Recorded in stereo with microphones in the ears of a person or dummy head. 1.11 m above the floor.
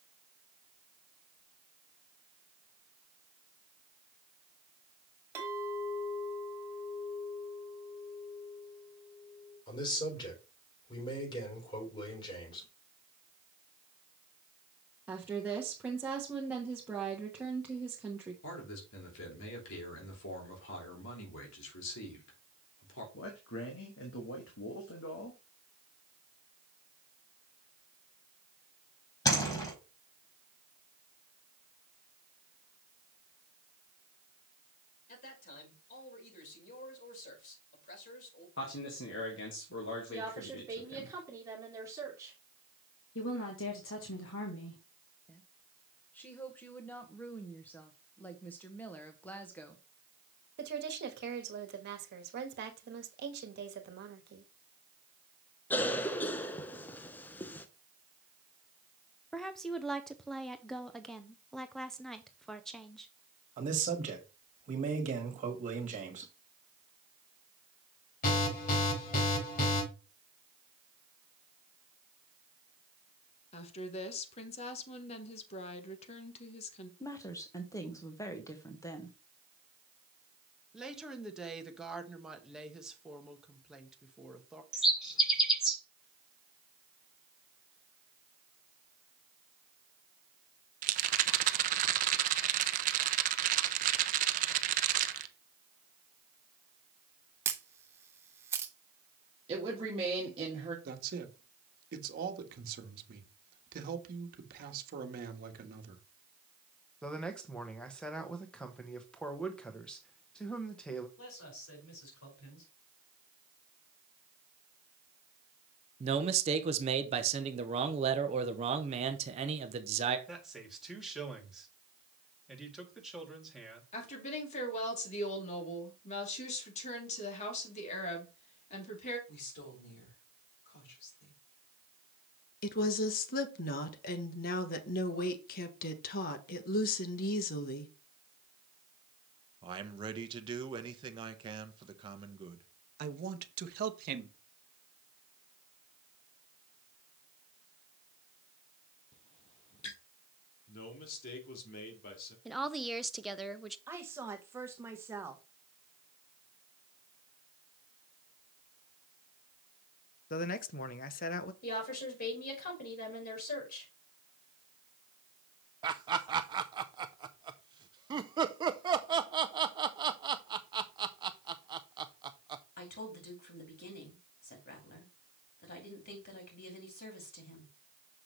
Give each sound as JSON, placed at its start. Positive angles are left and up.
{"t": 5.3, "sound": "a clink", "side_deg": -15, "distance_m": 3.5}
{"t": 9.7, "sound": "a man speaking", "side_deg": 30, "distance_m": 4.0}
{"t": 15.1, "sound": "a woman speaking", "side_deg": -5, "distance_m": 1.1}
{"t": 18.4, "sound": "a man speaking", "side_deg": 70, "distance_m": 3.0}
{"t": 23.1, "sound": "a man speaking", "side_deg": 70, "distance_m": 1.2}
{"t": 29.2, "sound": "a door slam", "side_deg": 20, "distance_m": 4.0}
{"t": 35.1, "sound": "a man speaking", "side_deg": 50, "distance_m": 5.0}
{"t": 38.6, "sound": "a man speaking", "side_deg": 65, "distance_m": 1.5}
{"t": 40.1, "sound": "a woman speaking", "side_deg": -20, "distance_m": 3.0}
{"t": 43.1, "sound": "a woman speaking", "side_deg": 70, "distance_m": 1.5}
{"t": 45.3, "sound": "a woman speaking", "side_deg": 10, "distance_m": 1.1}
{"t": 50.6, "sound": "a woman speaking", "side_deg": -55, "distance_m": 1.3}
{"t": 55.7, "sound": "a cough", "side_deg": 10, "distance_m": 0.5}
{"t": 59.3, "sound": "a woman speaking", "side_deg": 5, "distance_m": 0.7}
{"t": 63.6, "sound": "a man speaking", "side_deg": -40, "distance_m": 1.6}
{"t": 68.2, "sound": "an alarm", "side_deg": 50, "distance_m": 4.0}
{"t": 73.5, "sound": "a woman speaking", "side_deg": 35, "distance_m": 1.3}
{"t": 77.0, "sound": "a woman speaking", "side_deg": 20, "distance_m": 1.1}
{"t": 80.7, "sound": "a woman speaking", "side_deg": 0, "distance_m": 1.3}
{"t": 84.7, "sound": "a bird", "side_deg": -5, "distance_m": 3.5}
{"t": 90.8, "sound": "a rattle", "side_deg": -40, "distance_m": 0.8}
{"t": 97.5, "sound": "a camera shutter", "side_deg": -10, "distance_m": 0.5}
{"t": 99.5, "sound": "a woman speaking", "side_deg": -30, "distance_m": 1.9}
{"t": 100.8, "sound": "a man speaking", "side_deg": -55, "distance_m": 1.4}
{"t": 107.0, "sound": "a man speaking", "side_deg": 10, "distance_m": 1.1}
{"t": 111.2, "sound": "a man speaking", "side_deg": 80, "distance_m": 5.0}
{"t": 116.0, "sound": "a man speaking", "side_deg": -30, "distance_m": 0.8}
{"t": 120.3, "sound": "a man speaking", "side_deg": 0, "distance_m": 2.0}
{"t": 123.9, "sound": "a woman speaking", "side_deg": 45, "distance_m": 3.0}
{"t": 129.3, "sound": "a woman speaking", "side_deg": 60, "distance_m": 4.5}
{"t": 132.6, "sound": "a woman speaking", "side_deg": 50, "distance_m": 1.1}
{"t": 139.6, "sound": "a man speaking", "side_deg": -25, "distance_m": 0.9}
{"t": 143.0, "sound": "a man speaking", "side_deg": -50, "distance_m": 0.9}
{"t": 149.1, "sound": "a squeak", "side_deg": 35, "distance_m": 2.0}
{"t": 150.7, "sound": "a man speaking", "side_deg": 55, "distance_m": 2.0}
{"t": 152.4, "sound": "a woman speaking", "side_deg": 0, "distance_m": 0.6}
{"t": 153.9, "sound": "a woman speaking", "side_deg": -10, "distance_m": 1.2}
{"t": 160.3, "sound": "a man speaking", "side_deg": 45, "distance_m": 0.6}
{"t": 161.6, "sound": "a woman speaking", "side_deg": 50, "distance_m": 4.5}
{"t": 165.8, "sound": "laughter", "side_deg": -20, "distance_m": 0.5}
{"t": 172.8, "sound": "a woman speaking", "side_deg": 50, "distance_m": 2.5}